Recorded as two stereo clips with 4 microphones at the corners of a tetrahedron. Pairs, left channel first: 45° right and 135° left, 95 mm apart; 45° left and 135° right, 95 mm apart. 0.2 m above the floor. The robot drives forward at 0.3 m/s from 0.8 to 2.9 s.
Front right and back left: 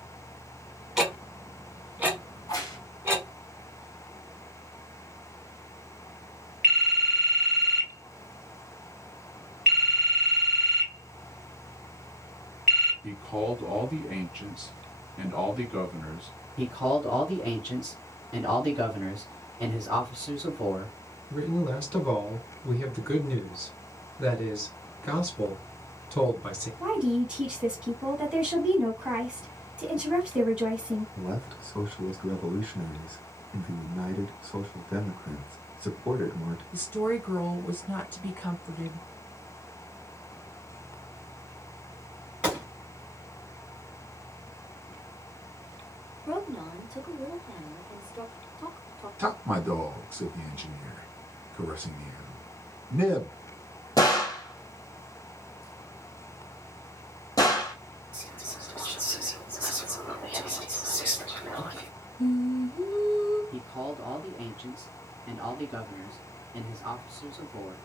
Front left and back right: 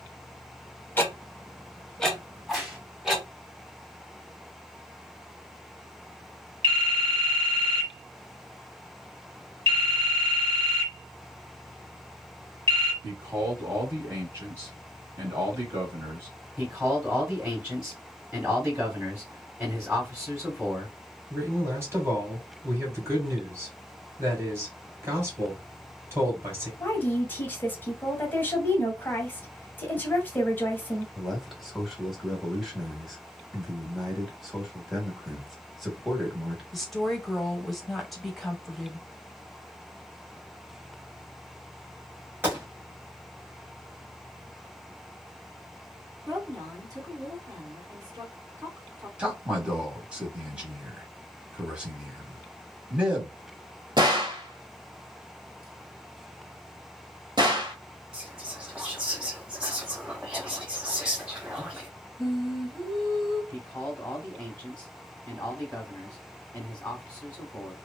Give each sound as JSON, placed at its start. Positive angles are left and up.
{"t": 1.0, "sound": "ticking", "azimuth_deg": 60, "distance_m": 0.9}
{"t": 2.4, "sound": "a crack", "azimuth_deg": -45, "distance_m": 1.2}
{"t": 6.6, "sound": "a phone ringing", "azimuth_deg": -135, "distance_m": 1.5}
{"t": 13.0, "sound": "a man speaking", "azimuth_deg": -150, "distance_m": 1.3}
{"t": 16.6, "sound": "a man speaking", "azimuth_deg": 155, "distance_m": 1.8}
{"t": 21.3, "sound": "a man speaking", "azimuth_deg": -110, "distance_m": 1.8}
{"t": 26.8, "sound": "a woman speaking", "azimuth_deg": 80, "distance_m": 1.1}
{"t": 31.1, "sound": "a man speaking", "azimuth_deg": 145, "distance_m": 1.3}
{"t": 36.7, "sound": "a woman speaking", "azimuth_deg": -45, "distance_m": 1.0}
{"t": 42.4, "sound": "a gunshot", "azimuth_deg": -170, "distance_m": 1.6}
{"t": 46.3, "sound": "a woman speaking", "azimuth_deg": -130, "distance_m": 1.6}
{"t": 49.2, "sound": "a man speaking", "azimuth_deg": 160, "distance_m": 1.3}
{"t": 54.0, "sound": "a gunshot", "azimuth_deg": -95, "distance_m": 1.0}
{"t": 58.1, "sound": "whispering", "azimuth_deg": -70, "distance_m": 1.4}
{"t": 62.2, "sound": "singing", "azimuth_deg": -45, "distance_m": 1.6}
{"t": 63.5, "sound": "a man speaking", "azimuth_deg": 110, "distance_m": 1.5}